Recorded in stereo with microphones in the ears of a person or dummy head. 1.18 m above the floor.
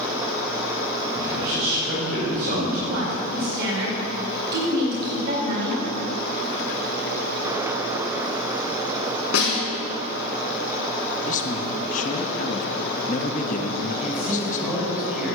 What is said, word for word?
I suspected it sometimes. What, Miss Tanner? Do you need to keep that money? This means short hours never begin. It's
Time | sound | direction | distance
1.1 | a man speaking | 55° right (ahead or behind) | 5 m
2.9 | a woman speaking | 65° right (ahead or behind) | 4.5 m
9.3 | a snare drum | 85° left | 4 m
11.3 | a man speaking | 40° left (ahead or behind) | 1.1 m
14.0 | a man speaking | 10° right (ahead or behind) | 5.5 m